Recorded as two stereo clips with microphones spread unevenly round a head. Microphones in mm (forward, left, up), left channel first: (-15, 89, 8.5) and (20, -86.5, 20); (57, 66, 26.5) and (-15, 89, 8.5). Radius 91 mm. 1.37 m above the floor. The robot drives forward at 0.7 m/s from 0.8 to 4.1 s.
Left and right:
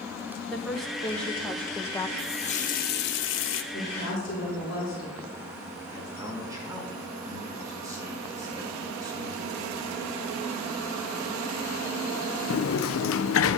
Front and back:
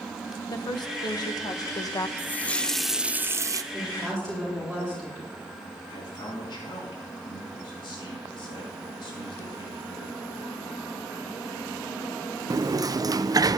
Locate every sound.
0.5 s a woman speaking: 10° left, 1.5 m; by 2.1 s 30° left, 0.6 m
2.2 s a running tap: 40° left, 1.0 m; by 3.6 s 115° left, 0.7 m
3.7 s a woman speaking: 60° left, 5.5 m; by 5.3 s 65° left, 5.5 m
5.9 s a man speaking: 5° right, 5 m
12.5 s a sliding door: 115° left, 0.5 m